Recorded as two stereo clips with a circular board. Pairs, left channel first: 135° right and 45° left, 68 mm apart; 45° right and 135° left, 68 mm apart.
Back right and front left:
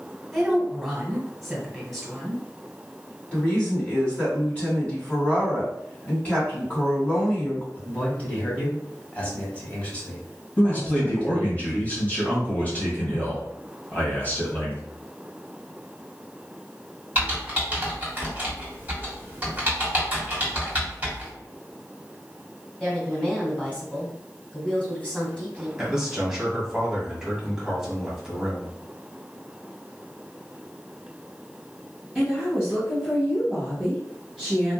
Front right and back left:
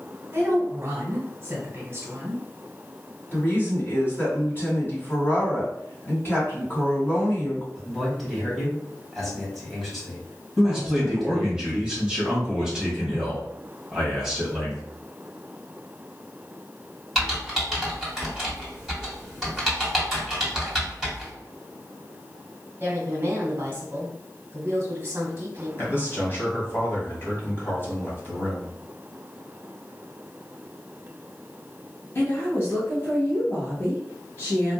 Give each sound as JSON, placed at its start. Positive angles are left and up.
{"t": 0.3, "sound": "a woman speaking", "azimuth_deg": 140, "distance_m": 1.2}
{"t": 3.3, "sound": "a woman speaking", "azimuth_deg": -80, "distance_m": 1.9}
{"t": 7.8, "sound": "a man speaking", "azimuth_deg": -130, "distance_m": 1.3}
{"t": 10.6, "sound": "a man speaking", "azimuth_deg": -160, "distance_m": 1.4}
{"t": 17.1, "sound": "typing on a keyboard", "azimuth_deg": 50, "distance_m": 1.4}
{"t": 22.8, "sound": "a woman speaking", "azimuth_deg": 150, "distance_m": 1.3}
{"t": 25.8, "sound": "a man speaking", "azimuth_deg": -30, "distance_m": 1.4}
{"t": 32.1, "sound": "a woman speaking", "azimuth_deg": -50, "distance_m": 1.7}